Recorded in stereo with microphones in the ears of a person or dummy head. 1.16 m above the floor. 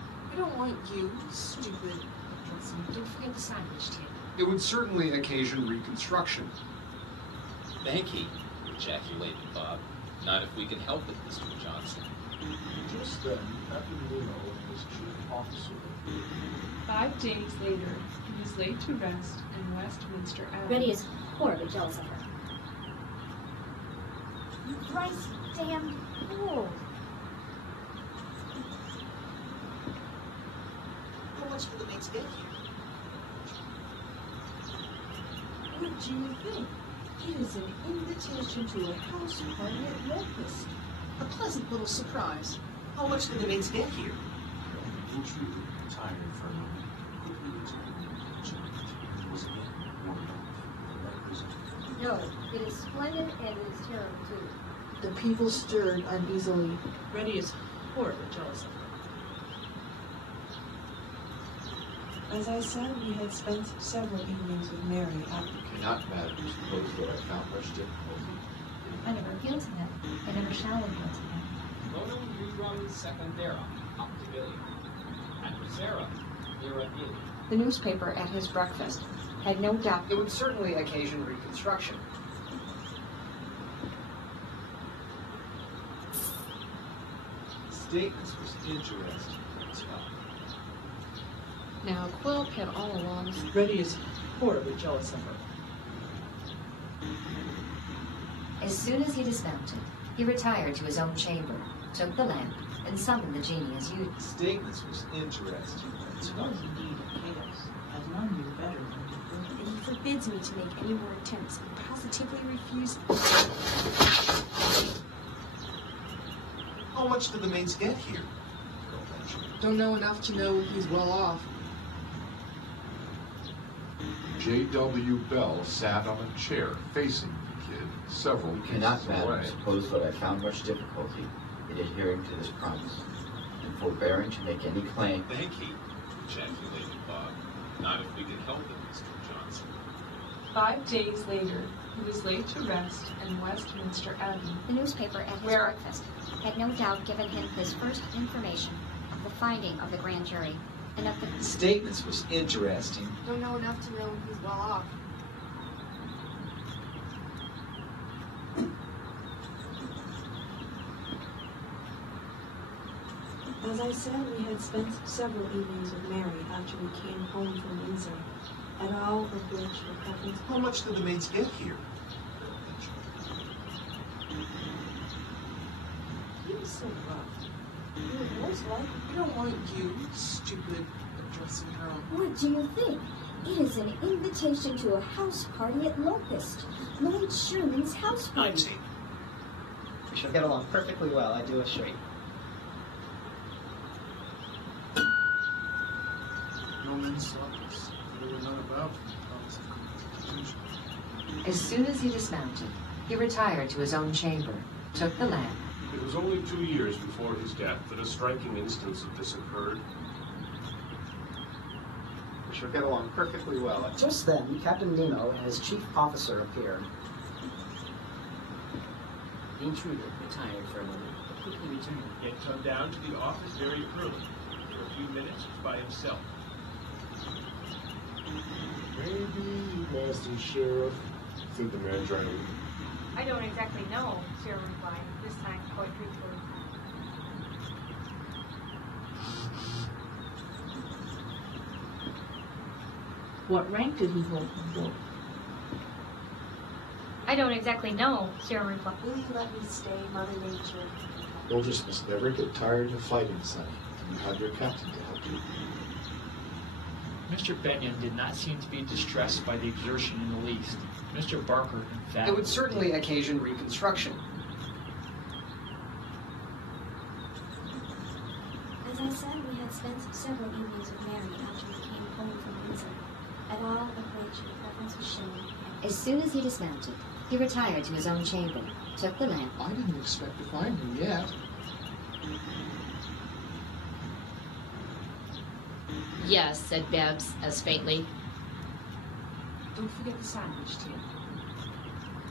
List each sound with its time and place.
0.3 s a woman speaking: 70° left (ahead or behind), 0.9 m; by 2.8 s 20° left (ahead or behind), 1.2 m
2.9 s a woman speaking: 40° right (ahead or behind), 0.8 m
4.4 s a man speaking: 50° right (ahead or behind), 0.7 m
7.8 s a man speaking: 20° right (ahead or behind), 0.7 m
12.9 s a man speaking: 10° right (ahead or behind), 1.9 m
16.9 s a woman speaking: 35° left (ahead or behind), 0.7 m
20.7 s a woman speaking: 50° right (ahead or behind), 0.8 m
24.6 s a woman speaking: 5° left (ahead or behind), 0.6 m
31.4 s a man speaking: 20° right (ahead or behind), 0.8 m
35.7 s a woman speaking: 40° right (ahead or behind), 1.4 m
41.2 s a woman speaking: 15° right (ahead or behind), 0.8 m
43.0 s a man speaking: 35° right (ahead or behind), 1.9 m
45.0 s a man speaking: 5° left (ahead or behind), 1.6 m
52.0 s a woman speaking: 10° left (ahead or behind), 1.1 m
55.0 s a woman speaking: 25° right (ahead or behind), 1.1 m
57.1 s a woman speaking: centre (ahead or behind), 0.5 m
62.3 s a woman speaking: 20° right (ahead or behind), 1.9 m
65.5 s a man speaking: 30° right (ahead or behind), 1.3 m
69.0 s a woman speaking: 30° left (ahead or behind), 1.2 m
71.9 s a man speaking: 10° right (ahead or behind), 1.8 m
77.5 s a woman speaking: 10° left (ahead or behind), 0.7 m
80.1 s a man speaking: 25° right (ahead or behind), 1.8 m
86.1 s a dropped coin: 25° left (ahead or behind), 1.0 m
87.7 s a man speaking: 20° right (ahead or behind), 2.0 m
91.8 s a woman speaking: 10° left (ahead or behind), 0.6 m
93.5 s a woman speaking: centre (ahead or behind), 1.4 m
98.6 s a woman speaking: 35° left (ahead or behind), 1.1 m
104.2 s a man speaking: 30° right (ahead or behind), 1.0 m
106.2 s a woman speaking: 10° right (ahead or behind), 1.0 m
109.6 s a woman speaking: 55° left (ahead or behind), 0.5 m
113.1 s scissors: 15° right (ahead or behind), 1.6 m
117.0 s a man speaking: centre (ahead or behind), 1.8 m
119.6 s a woman speaking: 20° right (ahead or behind), 0.8 m
124.4 s a man speaking: 20° right (ahead or behind), 1.3 m
128.5 s a man speaking: 25° right (ahead or behind), 1.7 m
135.3 s a man speaking: 45° right (ahead or behind), 0.9 m
140.6 s a woman speaking: 5° left (ahead or behind), 2 m
144.7 s a woman speaking: 50° left (ahead or behind), 0.6 m
151.4 s a man speaking: 10° right (ahead or behind), 1.0 m
153.2 s a woman speaking: 20° right (ahead or behind), 1.2 m
158.6 s a whoosh: 20° left (ahead or behind), 1.0 m
163.6 s a woman speaking: 5° right (ahead or behind), 1.7 m
170.5 s a man speaking: 5° left (ahead or behind), 1.4 m
176.4 s a woman speaking: 15° right (ahead or behind), 1.6 m
179.1 s a woman speaking: 40° right (ahead or behind), 0.7 m
182.1 s a woman speaking: 10° left (ahead or behind), 1.5 m
188.4 s a man speaking: 30° left (ahead or behind), 0.6 m
190.1 s a man speaking: 55° left (ahead or behind), 0.8 m
195.0 s a guitar: 45° left (ahead or behind), 0.6 m
196.8 s a man speaking: 70° right (ahead or behind), 0.7 m
201.4 s a woman speaking: 5° right (ahead or behind), 1.4 m
205.9 s a man speaking: 30° right (ahead or behind), 1.5 m
212.5 s a man speaking: 40° right (ahead or behind), 1.6 m
214.0 s a man speaking: 85° right, 0.6 m
219.6 s a man speaking: centre (ahead or behind), 0.6 m
222.2 s a man speaking: 60° right (ahead or behind), 0.6 m
228.9 s a man speaking: 40° right (ahead or behind), 0.9 m
233.2 s a woman speaking: 25° right (ahead or behind), 1.5 m
239.2 s a phone buzzing: 45° left (ahead or behind), 0.6 m
243.5 s a woman speaking: 45° right (ahead or behind), 1.4 m
247.3 s a woman speaking: 5° left (ahead or behind), 0.7 m
249.0 s a woman speaking: 30° right (ahead or behind), 1.9 m
251.5 s a man speaking: 40° right (ahead or behind), 1.8 m
257.3 s a man speaking: 35° right (ahead or behind), 0.8 m
262.2 s a man speaking: 5° left (ahead or behind), 0.7 m
268.8 s a woman speaking: 45° right (ahead or behind), 0.8 m
275.8 s a woman speaking: 20° right (ahead or behind), 0.5 m
279.6 s a man speaking: 20° left (ahead or behind), 0.7 m
286.2 s a woman speaking: 60° left (ahead or behind), 0.6 m
289.8 s a woman speaking: centre (ahead or behind), 1.0 m